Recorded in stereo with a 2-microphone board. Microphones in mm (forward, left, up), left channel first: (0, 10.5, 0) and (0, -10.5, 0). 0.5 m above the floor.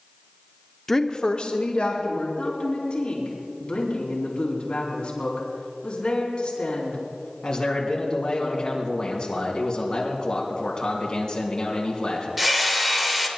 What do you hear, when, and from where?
0.9 s a woman speaking: 15° left (ahead or behind), 0.7 m; by 2.3 s 55° left (ahead or behind), 2 m
2.4 s a woman speaking: 45° left (ahead or behind), 4.5 m
7.4 s a man speaking: 30° left (ahead or behind), 3.5 m
12.4 s hammering: 10° right (ahead or behind), 1.3 m